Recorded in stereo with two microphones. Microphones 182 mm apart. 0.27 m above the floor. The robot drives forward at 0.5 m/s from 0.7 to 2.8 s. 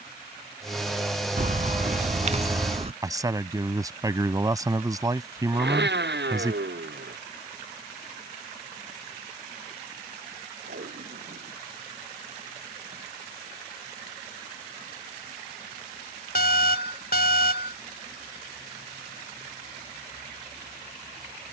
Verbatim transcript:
I said I'd give this beggar the lesson of his life, he murmured, as he...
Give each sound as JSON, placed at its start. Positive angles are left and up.
{"t": 1.4, "sound": "a bird", "side_deg": -55}
{"t": 3.0, "sound": "a man speaking", "side_deg": -20}
{"t": 5.5, "sound": "a blender", "side_deg": -85}
{"t": 10.6, "sound": "tape being pulled", "side_deg": -80}
{"t": 16.4, "sound": "an alarm", "side_deg": 60}